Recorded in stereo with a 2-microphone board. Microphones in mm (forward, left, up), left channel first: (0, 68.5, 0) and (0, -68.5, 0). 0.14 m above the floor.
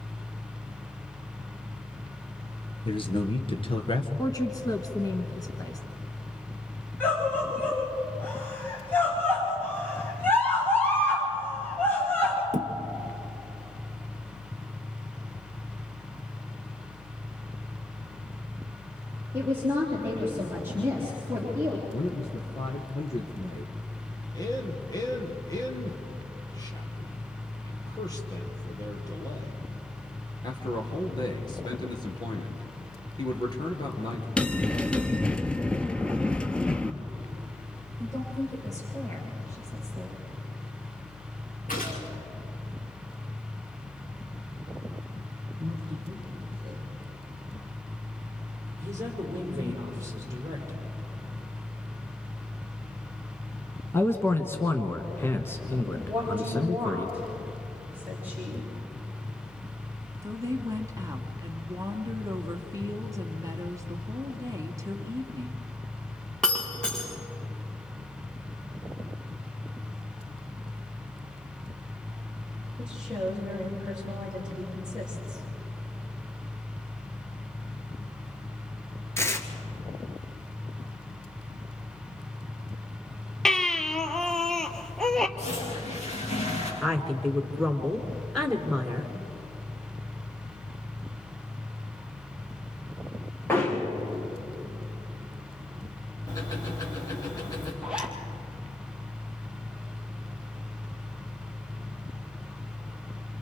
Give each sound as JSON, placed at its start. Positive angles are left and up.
{"t": 2.9, "sound": "a man speaking", "side_deg": 40, "distance_m": 2.0}
{"t": 4.2, "sound": "a woman speaking", "side_deg": 25, "distance_m": 1.2}
{"t": 7.0, "sound": "a scream", "side_deg": 15, "distance_m": 8.0}
{"t": 12.5, "sound": "a thud", "side_deg": -60, "distance_m": 1.3}
{"t": 19.3, "sound": "a woman speaking", "side_deg": -20, "distance_m": 3.5}
{"t": 21.9, "sound": "a man speaking", "side_deg": 55, "distance_m": 1.8}
{"t": 24.3, "sound": "a man speaking", "side_deg": 30, "distance_m": 3.0}
{"t": 30.4, "sound": "a man speaking", "side_deg": 30, "distance_m": 3.0}
{"t": 34.4, "sound": "a bell", "side_deg": 10, "distance_m": 0.8}
{"t": 38.0, "sound": "a woman speaking", "side_deg": 25, "distance_m": 9.0}
{"t": 41.7, "sound": "a gunshot", "side_deg": 80, "distance_m": 5.0}
{"t": 45.6, "sound": "a man speaking", "side_deg": -40, "distance_m": 7.0}
{"t": 48.8, "sound": "a man speaking", "side_deg": -25, "distance_m": 6.0}
{"t": 53.9, "sound": "a man speaking", "side_deg": 20, "distance_m": 1.1}
{"t": 56.1, "sound": "a woman speaking", "side_deg": -15, "distance_m": 9.5}
{"t": 60.2, "sound": "a woman speaking", "side_deg": -25, "distance_m": 1.3}
{"t": 66.4, "sound": "breaking glass", "side_deg": 5, "distance_m": 5.5}
{"t": 72.8, "sound": "a woman speaking", "side_deg": -5, "distance_m": 8.5}
{"t": 79.2, "sound": "tearing paper", "side_deg": 20, "distance_m": 1.6}
{"t": 83.5, "sound": "a baby crying", "side_deg": 5, "distance_m": 1.1}
{"t": 85.4, "sound": "a toilet flushing", "side_deg": 55, "distance_m": 8.5}
{"t": 86.8, "sound": "a woman speaking", "side_deg": 0, "distance_m": 1.7}
{"t": 93.5, "sound": "hammering", "side_deg": 15, "distance_m": 5.0}
{"t": 96.3, "sound": "ticking", "side_deg": 25, "distance_m": 4.5}
{"t": 97.8, "sound": "a zipper", "side_deg": -5, "distance_m": 2.0}